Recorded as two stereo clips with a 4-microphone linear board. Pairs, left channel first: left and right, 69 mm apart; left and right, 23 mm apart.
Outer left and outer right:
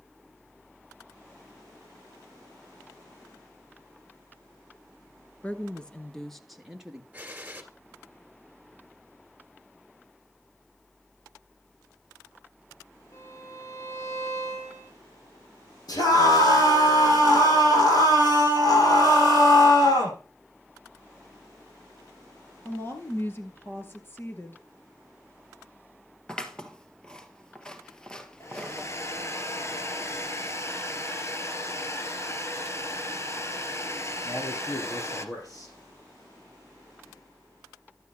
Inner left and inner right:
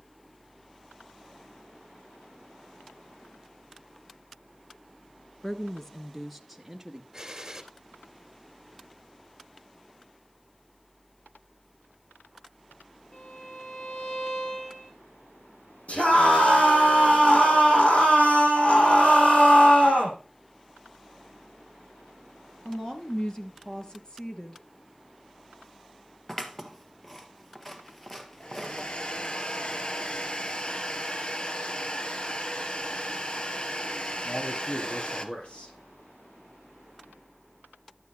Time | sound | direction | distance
5.4 | a woman speaking | 20° left (ahead or behind) | 1.1 m
7.1 | a gunshot | 20° right (ahead or behind) | 2 m
13.1 | a violin | 60° left (ahead or behind) | 5.5 m
15.9 | a scream | 75° left (ahead or behind) | 8 m
22.6 | a woman speaking | 35° left (ahead or behind) | 2 m
26.3 | scissors | 15° left (ahead or behind) | 1.4 m
28.4 | a hair dryer | 45° left (ahead or behind) | 1.5 m
34.2 | a man speaking | 60° left (ahead or behind) | 2.5 m